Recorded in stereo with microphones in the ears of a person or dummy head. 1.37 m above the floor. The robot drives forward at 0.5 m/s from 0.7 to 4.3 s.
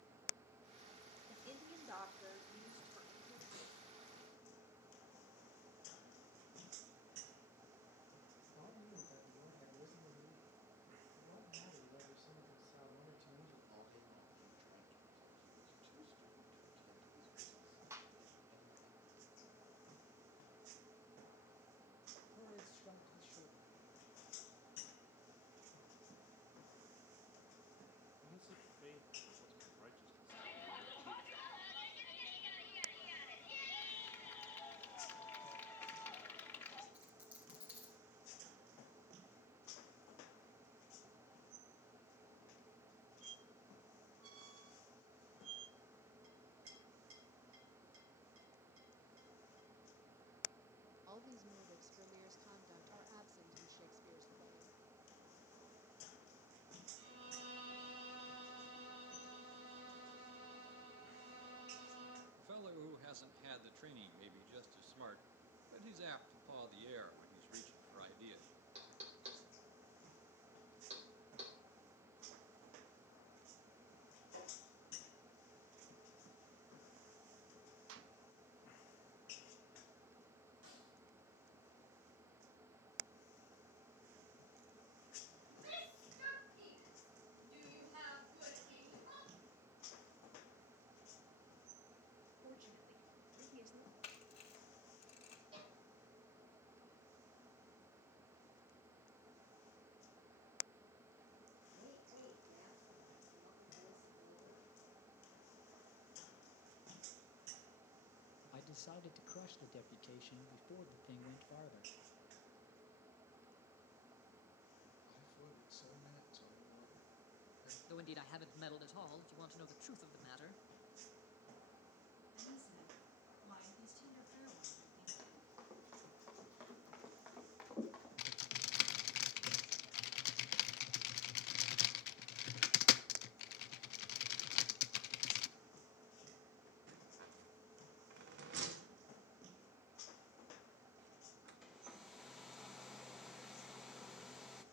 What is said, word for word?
An Indian doctor used for all these motives for Lear's conduct are absent in Shakespeare's play. A fellow who hasn't had the training may be just as smart, but he's apt to paw the air when he's reaching for ideas. I decided to crush the deputation before the thing went farther. I floated seven minutes on the water. Though indeed I haven't meddled at all, if you want to know the truth of the matter. And listen, why are these tender fair ones?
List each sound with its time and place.
1.3 s a woman speaking: 15° right (ahead or behind), 1.7 m; by 3.4 s 10° right (ahead or behind), 2.5 m
3.5 s a snare drum: 65° right (ahead or behind), 8 m
8.5 s a man speaking: 35° right (ahead or behind), 5.5 m
13.7 s a man speaking: 35° right (ahead or behind), 4 m
17.9 s a gunshot: 15° right (ahead or behind), 1.0 m
22.4 s a man speaking: 5° right (ahead or behind), 1.9 m
28.2 s a man speaking: 5° right (ahead or behind), 2 m
30.3 s a shout: 15° left (ahead or behind), 3 m
36.9 s a dropped coin: 10° right (ahead or behind), 2.5 m
43.2 s a squeak: 75° right (ahead or behind), 0.8 m
46.2 s a clink: 85° right, 4.5 m
51.1 s a woman speaking: 20° right (ahead or behind), 0.7 m
57.0 s a violin: 80° right, 8 m
62.4 s a man speaking: 80° right, 0.9 m
68.8 s knocking: 35° right (ahead or behind), 3 m
74.3 s tapping: 80° right, 6.5 m
77.9 s a gunshot: 70° right (ahead or behind), 0.5 m
80.6 s a snare drum: 75° right (ahead or behind), 7.5 m
85.5 s a shout: 60° right (ahead or behind), 5 m
92.4 s a woman speaking: 45° right (ahead or behind), 2.5 m
94.0 s a camera shutter: 30° left (ahead or behind), 2.0 m
95.5 s a violin: 30° right (ahead or behind), 7.5 m
101.7 s a woman speaking: 45° right (ahead or behind), 2.5 m
108.5 s a man speaking: 55° left (ahead or behind), 0.9 m
115.1 s a man speaking: 45° left (ahead or behind), 1.8 m
117.9 s a man speaking: 70° left (ahead or behind), 0.7 m
122.3 s a woman speaking: 85° right, 9.5 m
125.2 s running footsteps: 20° right (ahead or behind), 3 m; by 128.1 s 5° right (ahead or behind), 4.5 m
128.2 s typing on a keyboard: 55° left (ahead or behind), 0.5 m
136.9 s a rattle: 60° right (ahead or behind), 0.9 m
141.6 s a hair dryer: 5° right (ahead or behind), 0.7 m